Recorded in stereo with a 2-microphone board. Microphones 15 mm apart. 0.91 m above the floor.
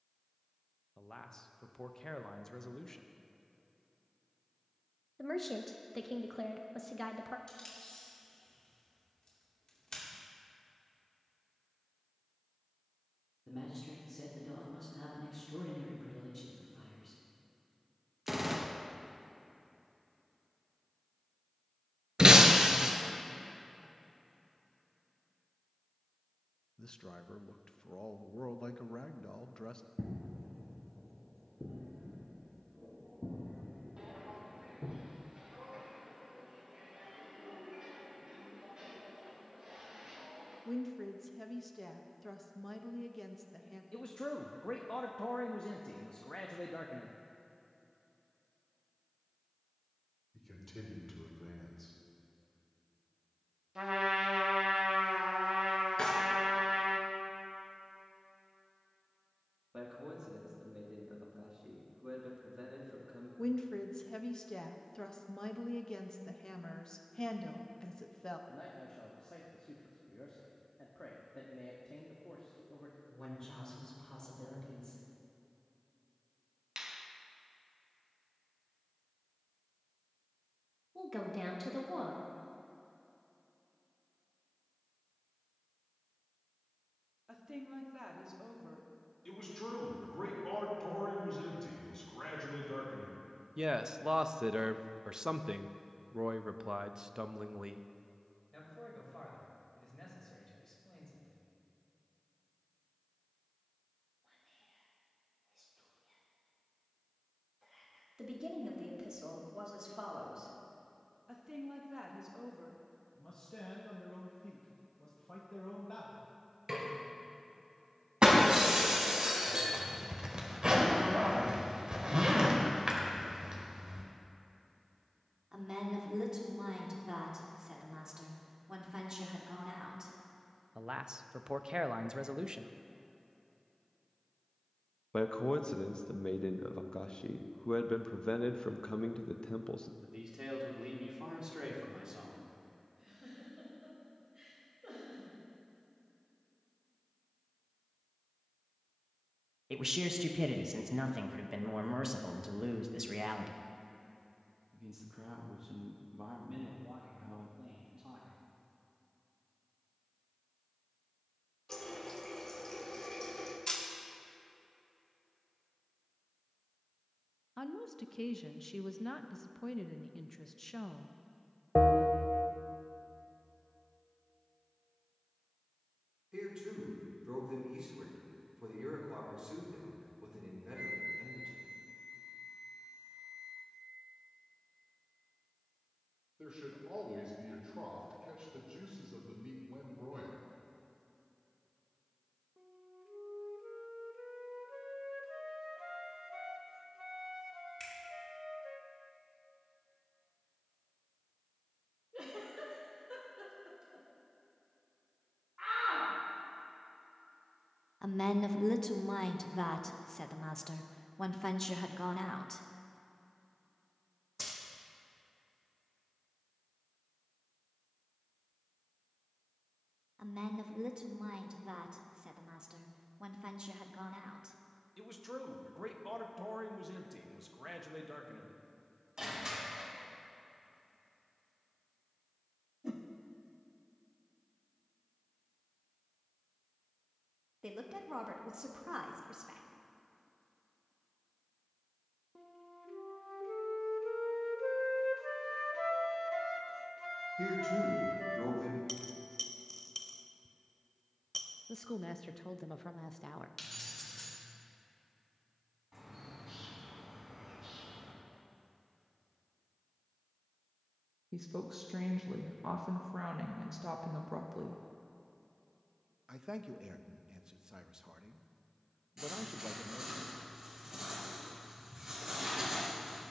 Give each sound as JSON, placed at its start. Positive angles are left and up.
{"t": 1.0, "sound": "a man speaking", "side_deg": 25, "distance_m": 0.7}
{"t": 5.2, "sound": "a woman speaking", "side_deg": 5, "distance_m": 0.6}
{"t": 7.5, "sound": "tape being pulled", "side_deg": 55, "distance_m": 2.5}
{"t": 13.5, "sound": "a man speaking", "side_deg": 15, "distance_m": 1.9}
{"t": 18.3, "sound": "a gunshot", "side_deg": -20, "distance_m": 0.9}
{"t": 22.2, "sound": "breaking glass", "side_deg": -50, "distance_m": 1.3}
{"t": 26.8, "sound": "a man speaking", "side_deg": 45, "distance_m": 0.6}
{"t": 30.0, "sound": "footsteps", "side_deg": 0, "distance_m": 0.9}
{"t": 34.0, "sound": "footsteps", "side_deg": -55, "distance_m": 2.0}
{"t": 40.6, "sound": "a woman speaking", "side_deg": 5, "distance_m": 0.8}
{"t": 43.9, "sound": "a man speaking", "side_deg": 70, "distance_m": 0.8}
{"t": 50.3, "sound": "a man speaking", "side_deg": 10, "distance_m": 2.5}
{"t": 53.8, "sound": "a trumpet", "side_deg": -55, "distance_m": 1.5}
{"t": 56.0, "sound": "a drawer", "side_deg": 65, "distance_m": 4.5}
{"t": 59.7, "sound": "a man speaking", "side_deg": -55, "distance_m": 2.0}
{"t": 63.4, "sound": "a woman speaking", "side_deg": 40, "distance_m": 0.9}
{"t": 68.5, "sound": "a man speaking", "side_deg": 60, "distance_m": 1.2}
{"t": 73.1, "sound": "a woman speaking", "side_deg": 45, "distance_m": 3.5}
{"t": 76.8, "sound": "a finger snap", "side_deg": -50, "distance_m": 1.0}
{"t": 81.0, "sound": "a woman speaking", "side_deg": -5, "distance_m": 1.2}
{"t": 87.3, "sound": "a woman speaking", "side_deg": -40, "distance_m": 1.5}
{"t": 89.2, "sound": "a man speaking", "side_deg": 35, "distance_m": 3.5}
{"t": 93.6, "sound": "a man speaking", "side_deg": -50, "distance_m": 0.5}
{"t": 98.5, "sound": "a man speaking", "side_deg": 30, "distance_m": 3.5}
{"t": 104.2, "sound": "whispering", "side_deg": 0, "distance_m": 3.0}
{"t": 108.2, "sound": "a woman speaking", "side_deg": -55, "distance_m": 2.5}
{"t": 111.3, "sound": "a woman speaking", "side_deg": -40, "distance_m": 1.2}
{"t": 113.2, "sound": "a man speaking", "side_deg": 55, "distance_m": 1.5}
{"t": 116.7, "sound": "a snare drum", "side_deg": -35, "distance_m": 3.5}
{"t": 118.2, "sound": "breaking glass", "side_deg": -75, "distance_m": 4.0}
{"t": 119.7, "sound": "a zipper", "side_deg": -55, "distance_m": 1.7}
{"t": 125.5, "sound": "a woman speaking", "side_deg": -45, "distance_m": 2.0}
{"t": 130.8, "sound": "a man speaking", "side_deg": -60, "distance_m": 0.6}
{"t": 135.1, "sound": "a man speaking", "side_deg": 55, "distance_m": 0.6}
{"t": 140.0, "sound": "a man speaking", "side_deg": -50, "distance_m": 2.0}
{"t": 143.0, "sound": "a giggle", "side_deg": -40, "distance_m": 4.0}
{"t": 149.7, "sound": "a man speaking", "side_deg": -35, "distance_m": 0.9}
{"t": 154.7, "sound": "a man speaking", "side_deg": -30, "distance_m": 1.0}
{"t": 156.5, "sound": "a man speaking", "side_deg": -65, "distance_m": 1.3}
{"t": 161.7, "sound": "a running tap", "side_deg": 40, "distance_m": 1.6}
{"t": 163.7, "sound": "a camera shutter", "side_deg": 50, "distance_m": 1.4}
{"t": 167.6, "sound": "a woman speaking", "side_deg": 15, "distance_m": 0.6}
{"t": 171.8, "sound": "a bell", "side_deg": 5, "distance_m": 0.8}
{"t": 176.3, "sound": "a man speaking", "side_deg": -55, "distance_m": 3.0}
{"t": 180.8, "sound": "a flute", "side_deg": -65, "distance_m": 1.1}
{"t": 186.4, "sound": "a man speaking", "side_deg": -70, "distance_m": 3.0}
{"t": 192.6, "sound": "a flute", "side_deg": -40, "distance_m": 1.0}
{"t": 197.8, "sound": "a finger snap", "side_deg": 20, "distance_m": 2.5}
{"t": 202.1, "sound": "a giggle", "side_deg": -60, "distance_m": 2.0}
{"t": 205.6, "sound": "a shout", "side_deg": -55, "distance_m": 2.5}
{"t": 208.0, "sound": "a woman speaking", "side_deg": 20, "distance_m": 0.7}
{"t": 214.4, "sound": "a dropped coin", "side_deg": 0, "distance_m": 2.5}
{"t": 220.2, "sound": "a woman speaking", "side_deg": -70, "distance_m": 1.0}
{"t": 225.0, "sound": "a man speaking", "side_deg": -5, "distance_m": 1.2}
{"t": 229.2, "sound": "crushing", "side_deg": -50, "distance_m": 3.0}
{"t": 232.8, "sound": "a whoosh", "side_deg": -35, "distance_m": 1.0}
{"t": 237.6, "sound": "a woman speaking", "side_deg": -60, "distance_m": 1.3}
{"t": 242.3, "sound": "a flute", "side_deg": 10, "distance_m": 1.0}
{"t": 247.4, "sound": "a man speaking", "side_deg": 35, "distance_m": 1.7}
{"t": 248.9, "sound": "a dropped coin", "side_deg": 25, "distance_m": 0.7}
{"t": 251.7, "sound": "a woman speaking", "side_deg": 20, "distance_m": 0.6}
{"t": 253.6, "sound": "keys jangling", "side_deg": 20, "distance_m": 2.0}
{"t": 255.9, "sound": "a bird", "side_deg": -20, "distance_m": 3.5}
{"t": 261.3, "sound": "a woman speaking", "side_deg": -25, "distance_m": 0.7}
{"t": 266.3, "sound": "a man speaking", "side_deg": -50, "distance_m": 0.6}
{"t": 269.2, "sound": "writing", "side_deg": -35, "distance_m": 4.5}